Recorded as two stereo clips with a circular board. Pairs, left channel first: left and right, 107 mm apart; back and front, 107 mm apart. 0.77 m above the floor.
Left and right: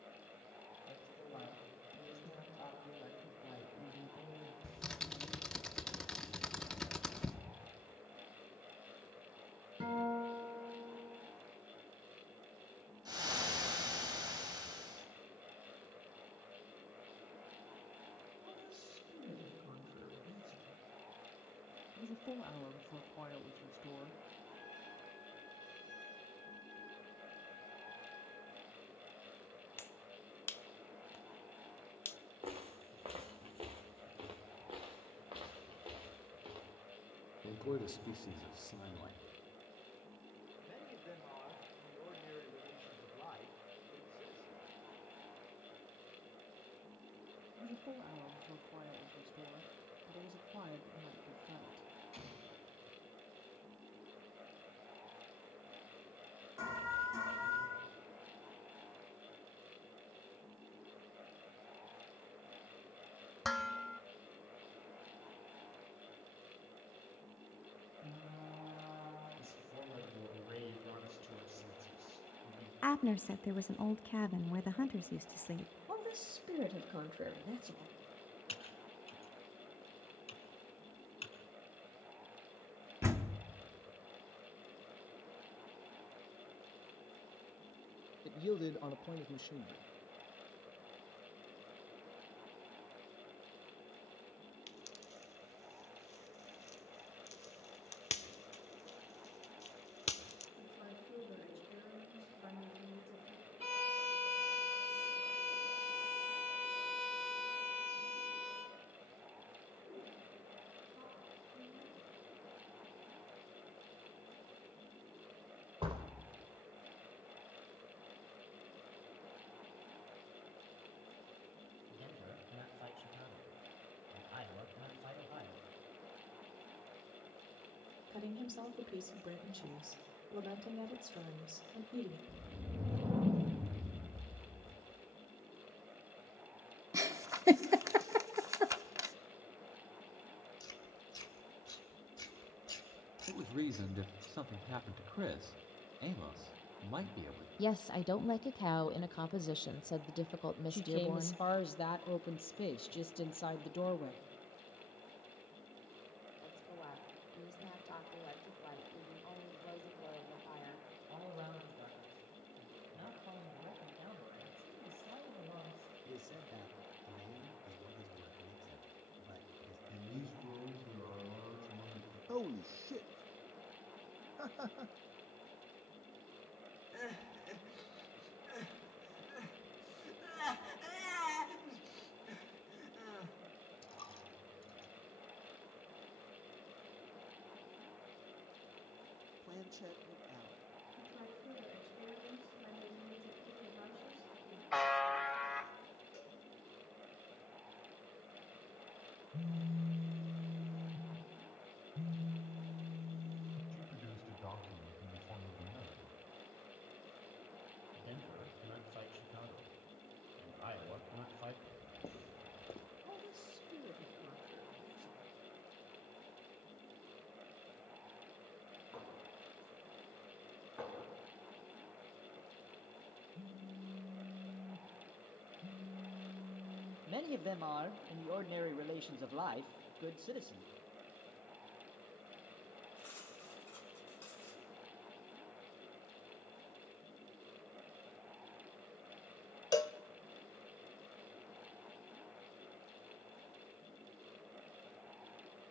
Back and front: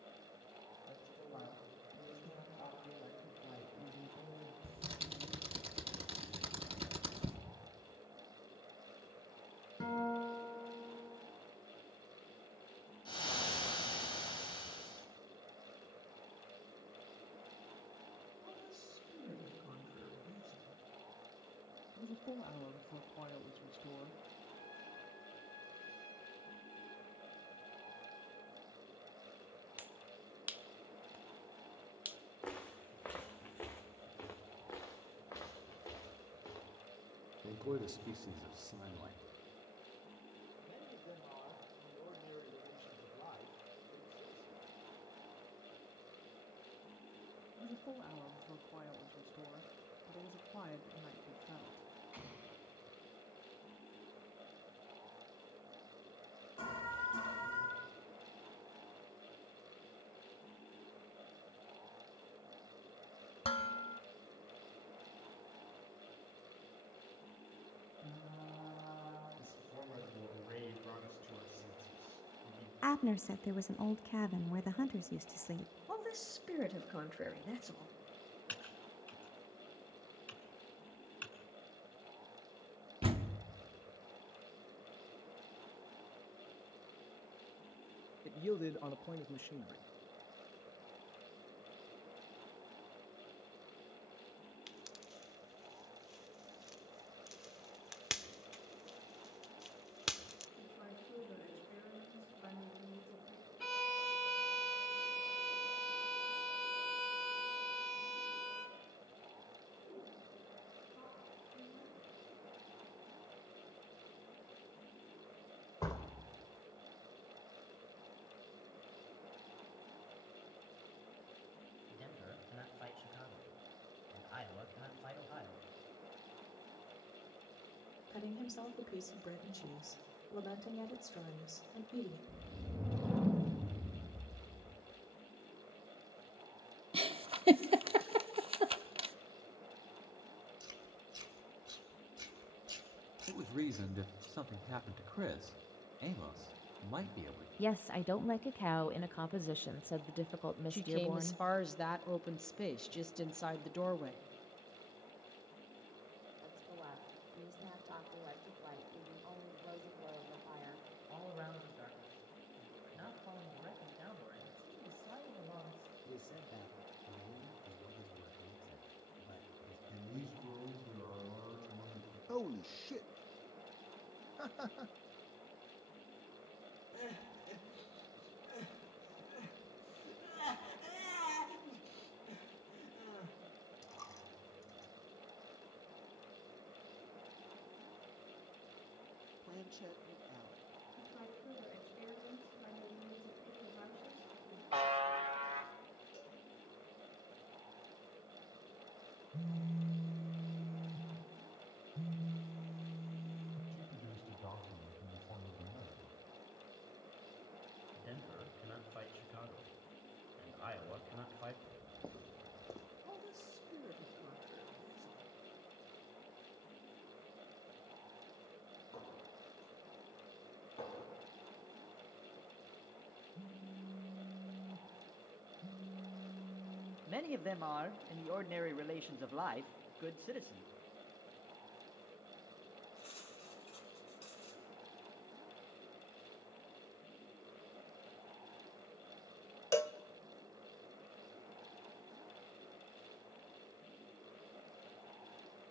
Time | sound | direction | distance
0.9 | a woman speaking | 135° left | 5 m
4.6 | typing on a keyboard | 5° left | 1.5 m
9.8 | a guitar | 130° right | 5 m
13.1 | frying | 140° right | 3.5 m
18.4 | a woman speaking | 55° right | 7 m
22.0 | a woman speaking | 155° left | 1.1 m
24.5 | a trumpet | 145° right | 9.5 m
29.8 | a finger snap | 50° left | 0.6 m
32.4 | footsteps | 100° right | 1.8 m
37.4 | a man speaking | 45° left | 1.5 m
40.6 | a man speaking | 165° left | 2.5 m
47.6 | a woman speaking | 115° right | 1.4 m
52.1 | an explosion | 75° right | 2.5 m
56.6 | an alarm | 150° right | 9.5 m
63.5 | dishes clattering | straight behind | 0.7 m
68.0 | frying | 115° right | 9 m
69.4 | a man speaking | 110° right | 6 m
72.8 | a woman speaking | 140° left | 0.6 m
75.9 | a woman speaking | 90° right | 1.4 m
78.5 | typing on a keyboard | 105° left | 2 m
83.0 | a door slam | 25° right | 1.1 m
88.2 | a man speaking | 120° left | 0.5 m
94.7 | a pop | 85° left | 1.1 m
100.6 | a woman speaking | 115° right | 9.5 m
103.6 | a violin | 90° right | 5 m
109.8 | a woman speaking | 125° right | 8.5 m
115.8 | a door slam | 125° right | 2 m
121.9 | a man speaking | 95° right | 4 m
128.1 | a woman speaking | 130° right | 2 m
132.3 | a whoosh | 75° right | 1.1 m
136.9 | a giggle | 30° right | 0.6 m
140.6 | chewing | 45° left | 2 m
143.3 | a man speaking | 50° right | 1.1 m
147.6 | a woman speaking | 115° left | 0.5 m
150.7 | a woman speaking | 95° left | 0.7 m
156.4 | a woman speaking | 45° left | 2 m
161.1 | a man speaking | 70° right | 5 m
166.1 | a man speaking | 140° right | 1.5 m
169.9 | a man speaking | 50° right | 6 m
172.3 | a man speaking | 90° right | 0.5 m
176.9 | crying | straight behind | 1.9 m
183.8 | a dropped coin | 125° left | 1.8 m
189.4 | a woman speaking | 40° right | 1.1 m
191.0 | a woman speaking | 110° right | 9 m
194.7 | a buzzer | straight ahead | 2 m
196.1 | a cowbell | 155° left | 5 m
199.3 | a phone buzzing | 85° right | 5 m
203.7 | a man speaking | 170° left | 5 m
207.9 | a man speaking | 75° right | 3.5 m
211.6 | footsteps | 95° left | 2.5 m
213.0 | a woman speaking | 55° right | 2.5 m
218.9 | a clink | 165° right | 6 m
223.3 | a phone buzzing | 80° right | 7 m
227.1 | a man speaking | 70° right | 1.0 m
233.0 | cutlery clinking | 160° left | 5 m
239.7 | a cowbell | 130° left | 0.6 m